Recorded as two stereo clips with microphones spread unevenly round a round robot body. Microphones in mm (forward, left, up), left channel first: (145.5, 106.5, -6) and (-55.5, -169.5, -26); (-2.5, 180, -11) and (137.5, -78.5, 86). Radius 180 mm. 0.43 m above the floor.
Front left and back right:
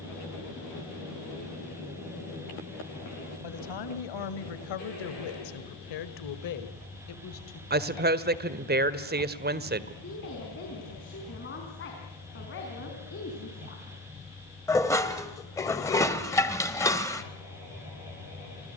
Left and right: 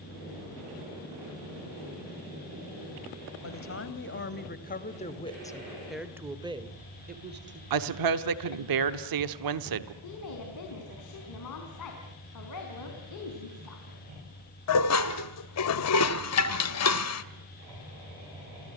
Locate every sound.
3.4 s a woman speaking: 90° left, 3 m; by 7.6 s straight ahead, 2.5 m
7.7 s a woman speaking: 75° right, 1.5 m
10.0 s a woman speaking: 115° left, 4.5 m
14.7 s dishes clattering: 135° left, 1.0 m